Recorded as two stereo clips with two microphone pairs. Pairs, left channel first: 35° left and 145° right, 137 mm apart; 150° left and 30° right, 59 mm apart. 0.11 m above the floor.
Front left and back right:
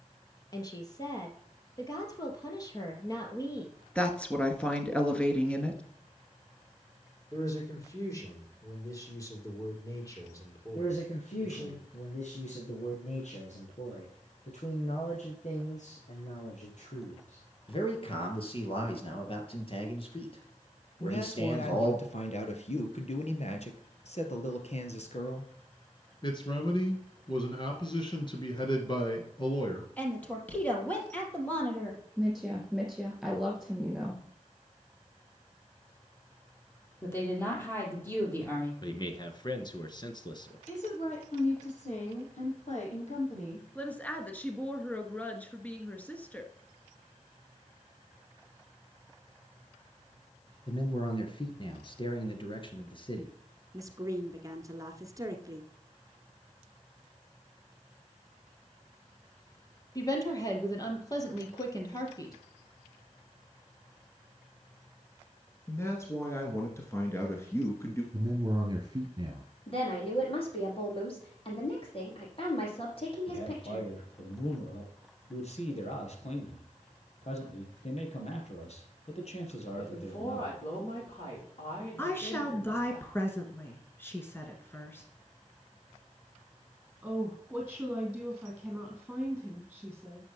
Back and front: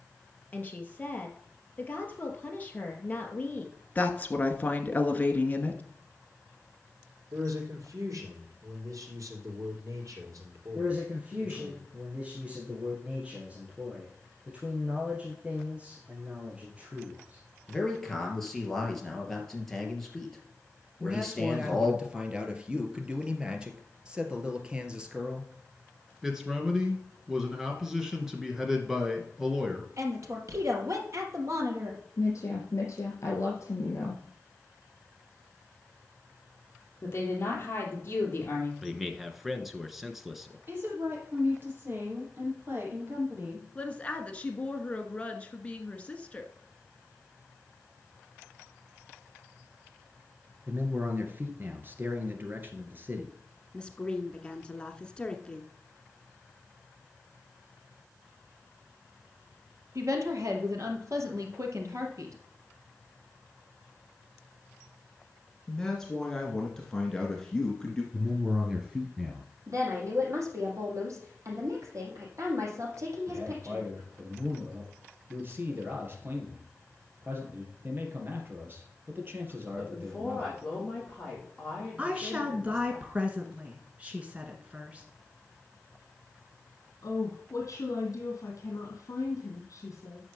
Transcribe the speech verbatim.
And she said, "The gods will punish her, not we." That's what I find elevating in it. There is a confusion when this use of the word nature is employed. There is a confusion when this use of the word nature is employed between knowledge of things and knowledge of truths. Very calm to see lies now about Tintaggon's feet, where he stands all to find out if you could do any magic, said the little Kansas girl. Its remedy was an opposition to be headed by a lawyer. And the torpedo went at the monitor. Mitya, Mitya, I loved him, you know. But they did not hide the view of the army. They may have friends who are senseless. Is it right for me to sing and play in company? Let us add that she bore her a grudge for being her sister. The men were on their feet now, staring in the direction of the city. Miss Green began to laugh hysterically. She bent her head with an unpleasantly quickened heartbeat. And that's why I wanted to find out if you could do... The men were on their feet now. Then I knew it must be a bull moose, and the next thing I found myself taking his picture. Fire for the moonlight. We would see their eyes plainly. Presently, they may come after us, but the chances are that before I blow my pipe, I... I shall die presently, she said at first. Oh, what shall I do if I cannot find him, she said.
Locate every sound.
0.5 s a woman speaking: 90° left, 2.5 m
4.0 s a woman speaking: 110° left, 1.3 m
7.3 s a man speaking: 25° right, 4 m
10.8 s a man speaking: 35° left, 3 m
17.7 s a man speaking: 65° left, 2.5 m
21.0 s a man speaking: 40° left, 1.9 m
26.2 s a man speaking: 45° left, 2 m
30.0 s a woman speaking: 45° right, 2.5 m
32.2 s a woman speaking: 120° left, 5.5 m
37.0 s a woman speaking: 105° left, 3.5 m
38.8 s a man speaking: 55° left, 1.2 m
40.7 s a woman speaking: 15° left, 4.5 m
43.8 s a woman speaking: 100° left, 1.5 m
50.7 s a man speaking: 5° left, 1.9 m
53.7 s a woman speaking: 155° right, 1.1 m
60.0 s a woman speaking: 25° right, 2.5 m
65.7 s a man speaking: 80° left, 1.7 m
68.1 s a man speaking: 110° right, 1.9 m
69.7 s a woman speaking: 5° right, 4.5 m
73.3 s a man speaking: 15° left, 3 m
79.8 s a woman speaking: 75° left, 7 m
82.0 s a woman speaking: 10° right, 1.5 m
87.0 s a woman speaking: 130° left, 3 m